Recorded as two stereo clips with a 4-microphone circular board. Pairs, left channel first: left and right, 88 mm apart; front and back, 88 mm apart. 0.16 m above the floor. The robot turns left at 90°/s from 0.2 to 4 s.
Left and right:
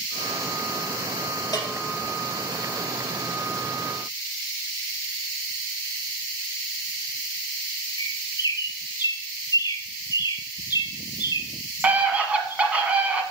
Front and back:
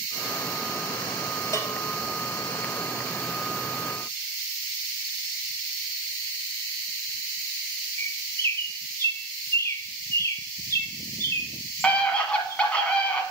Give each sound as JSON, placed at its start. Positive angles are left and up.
{"t": 1.5, "sound": "a bell", "azimuth_deg": 50, "distance_m": 2.5}
{"t": 8.0, "sound": "a bird", "azimuth_deg": 55, "distance_m": 1.3}
{"t": 11.8, "sound": "a scream", "azimuth_deg": -50, "distance_m": 1.3}